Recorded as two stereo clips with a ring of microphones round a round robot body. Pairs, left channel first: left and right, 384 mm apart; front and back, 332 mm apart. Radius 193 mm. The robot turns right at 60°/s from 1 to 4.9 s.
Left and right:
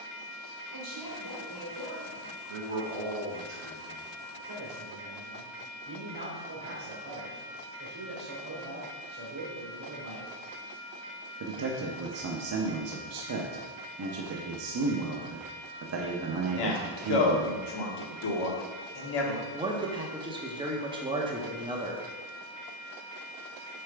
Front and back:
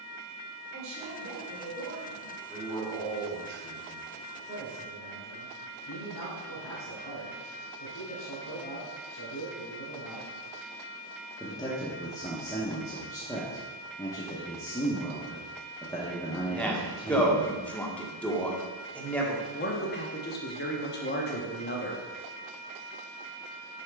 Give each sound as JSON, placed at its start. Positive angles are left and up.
{"t": 0.7, "sound": "a woman speaking", "azimuth_deg": -130, "distance_m": 2.5}
{"t": 2.5, "sound": "a man speaking", "azimuth_deg": -105, "distance_m": 1.8}
{"t": 4.5, "sound": "a man speaking", "azimuth_deg": -65, "distance_m": 2.0}
{"t": 11.4, "sound": "a man speaking", "azimuth_deg": -75, "distance_m": 0.7}
{"t": 16.5, "sound": "a man speaking", "azimuth_deg": 85, "distance_m": 1.4}
{"t": 19.5, "sound": "a man speaking", "azimuth_deg": -25, "distance_m": 0.9}